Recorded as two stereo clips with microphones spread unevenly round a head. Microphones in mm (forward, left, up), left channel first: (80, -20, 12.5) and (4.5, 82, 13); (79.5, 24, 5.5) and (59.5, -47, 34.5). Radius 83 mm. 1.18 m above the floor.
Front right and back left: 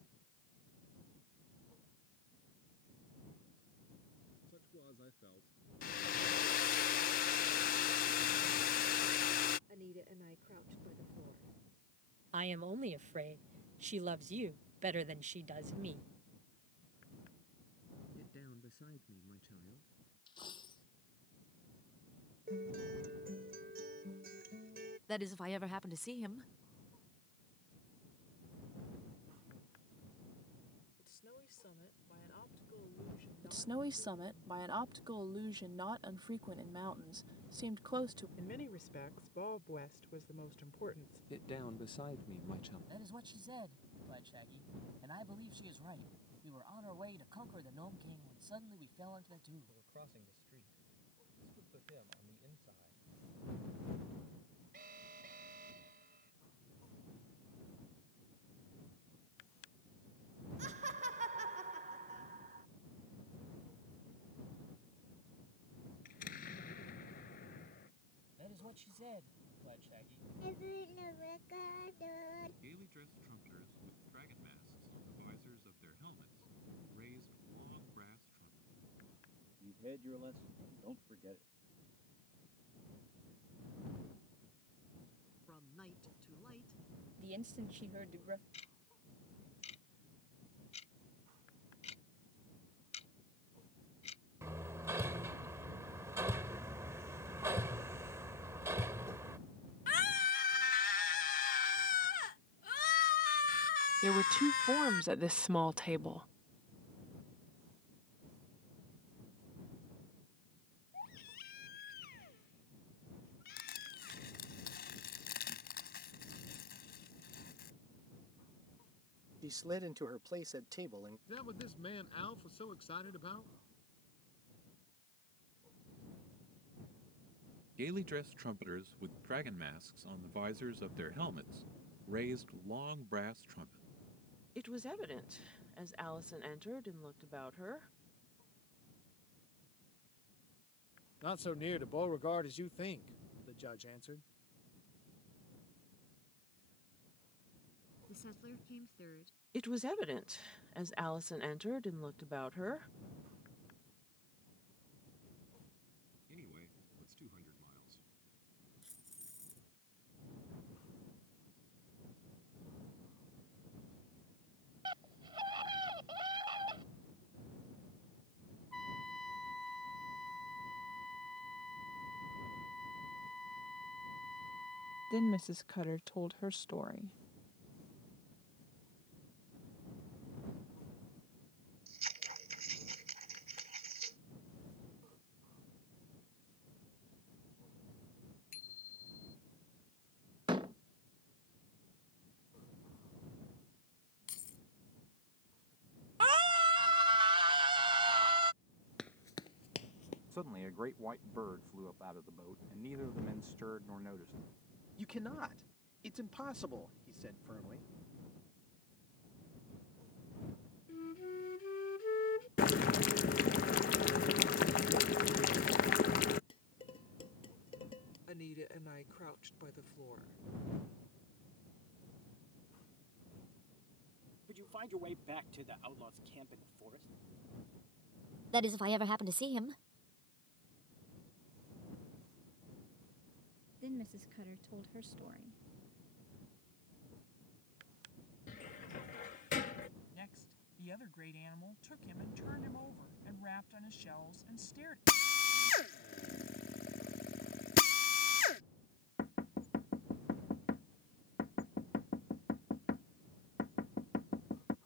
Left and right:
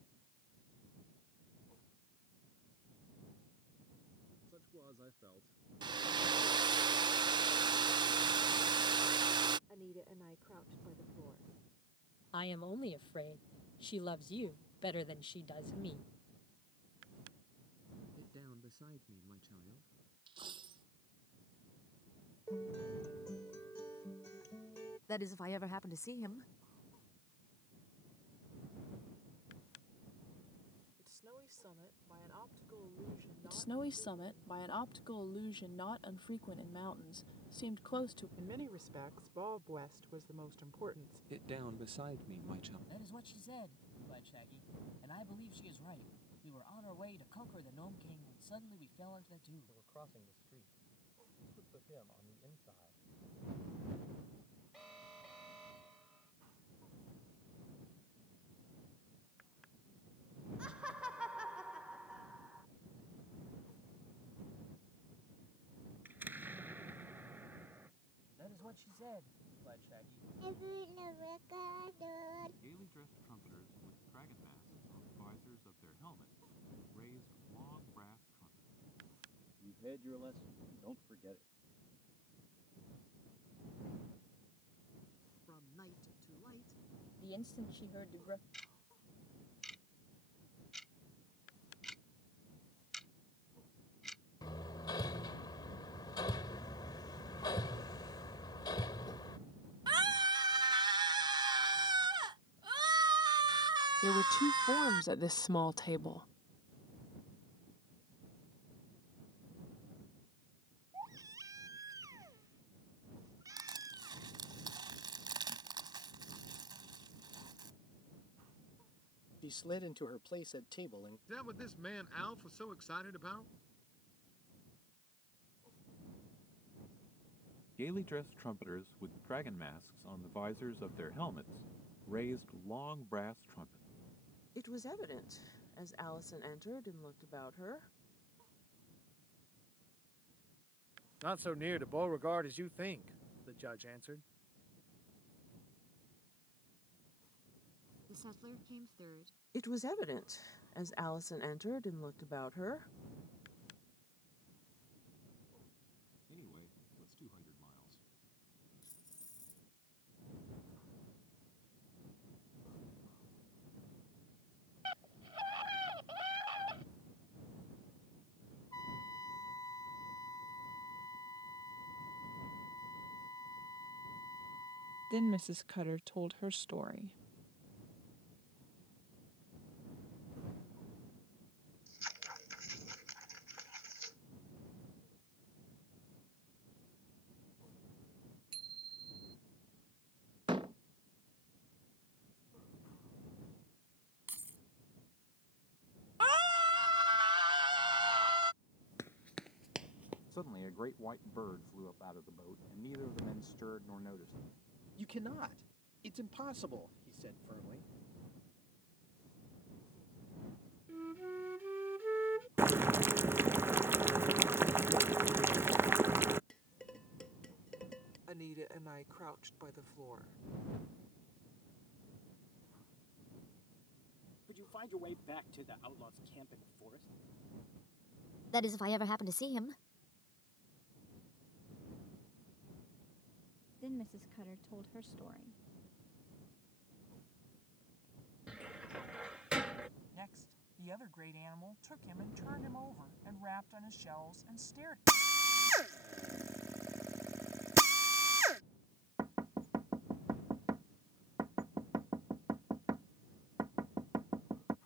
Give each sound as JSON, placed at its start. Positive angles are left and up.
{"t": 4.5, "sound": "a man speaking", "azimuth_deg": -60}
{"t": 5.8, "sound": "a hair dryer", "azimuth_deg": -75}
{"t": 9.7, "sound": "a woman speaking", "azimuth_deg": 170}
{"t": 12.3, "sound": "a woman speaking", "azimuth_deg": 100}
{"t": 18.2, "sound": "a man speaking", "azimuth_deg": -85}
{"t": 20.3, "sound": "a dropped coin", "azimuth_deg": -120}
{"t": 22.5, "sound": "a guitar", "azimuth_deg": 155}
{"t": 25.1, "sound": "a woman speaking", "azimuth_deg": 40}
{"t": 31.0, "sound": "a woman speaking", "azimuth_deg": -65}
{"t": 33.4, "sound": "a woman speaking", "azimuth_deg": 70}
{"t": 38.4, "sound": "a woman speaking", "azimuth_deg": -95}
{"t": 41.3, "sound": "a man speaking", "azimuth_deg": -115}
{"t": 42.9, "sound": "a man speaking", "azimuth_deg": 75}
{"t": 49.7, "sound": "a man speaking", "azimuth_deg": 155}
{"t": 54.7, "sound": "an alarm", "azimuth_deg": 165}
{"t": 60.6, "sound": "laughter", "azimuth_deg": 165}
{"t": 66.0, "sound": "an explosion", "azimuth_deg": -50}
{"t": 68.4, "sound": "a man speaking", "azimuth_deg": -175}
{"t": 70.4, "sound": "singing", "azimuth_deg": -90}
{"t": 72.6, "sound": "a man speaking", "azimuth_deg": 150}
{"t": 79.6, "sound": "a man speaking", "azimuth_deg": -175}
{"t": 85.5, "sound": "a man speaking", "azimuth_deg": 30}
{"t": 87.2, "sound": "a woman speaking", "azimuth_deg": 110}
{"t": 88.5, "sound": "ticking", "azimuth_deg": -20}
{"t": 94.4, "sound": "hammering", "azimuth_deg": 95}
{"t": 99.9, "sound": "a scream", "azimuth_deg": -75}
{"t": 104.0, "sound": "a woman speaking", "azimuth_deg": 45}
{"t": 110.9, "sound": "a baby crying", "azimuth_deg": -65}
{"t": 113.6, "sound": "crushing", "azimuth_deg": -90}
{"t": 119.4, "sound": "a man speaking", "azimuth_deg": 65}
{"t": 121.3, "sound": "a man speaking", "azimuth_deg": -10}
{"t": 127.8, "sound": "a man speaking", "azimuth_deg": 140}
{"t": 134.6, "sound": "a woman speaking", "azimuth_deg": 45}
{"t": 141.2, "sound": "a man speaking", "azimuth_deg": -25}
{"t": 148.1, "sound": "a woman speaking", "azimuth_deg": -85}
{"t": 149.5, "sound": "a woman speaking", "azimuth_deg": 45}
{"t": 156.3, "sound": "a man speaking", "azimuth_deg": 125}
{"t": 158.8, "sound": "keys jangling", "azimuth_deg": 40}
{"t": 164.8, "sound": "a scream", "azimuth_deg": -165}
{"t": 168.7, "sound": "a trumpet", "azimuth_deg": 35}
{"t": 175.1, "sound": "a woman speaking", "azimuth_deg": -120}
{"t": 181.9, "sound": "scissors", "azimuth_deg": -175}
{"t": 188.5, "sound": "a bicycle bell", "azimuth_deg": -100}
{"t": 190.5, "sound": "a door slam", "azimuth_deg": -165}
{"t": 194.3, "sound": "keys jangling", "azimuth_deg": -45}
{"t": 196.2, "sound": "a scream", "azimuth_deg": -170}
{"t": 199.0, "sound": "running footsteps", "azimuth_deg": 25}
{"t": 200.3, "sound": "a man speaking", "azimuth_deg": 55}
{"t": 205.0, "sound": "a man speaking", "azimuth_deg": -145}
{"t": 210.9, "sound": "a flute", "azimuth_deg": -60}
{"t": 212.6, "sound": "boiling", "azimuth_deg": -60}
{"t": 216.5, "sound": "dishes clattering", "azimuth_deg": -5}
{"t": 218.3, "sound": "a woman speaking", "azimuth_deg": -60}
{"t": 224.5, "sound": "a man speaking", "azimuth_deg": 85}
{"t": 228.5, "sound": "a woman speaking", "azimuth_deg": 75}
{"t": 233.8, "sound": "a woman speaking", "azimuth_deg": 155}
{"t": 238.5, "sound": "a cupboard door", "azimuth_deg": -35}
{"t": 240.1, "sound": "a woman speaking", "azimuth_deg": -65}
{"t": 245.1, "sound": "a drill", "azimuth_deg": -55}
{"t": 249.2, "sound": "knocking", "azimuth_deg": -65}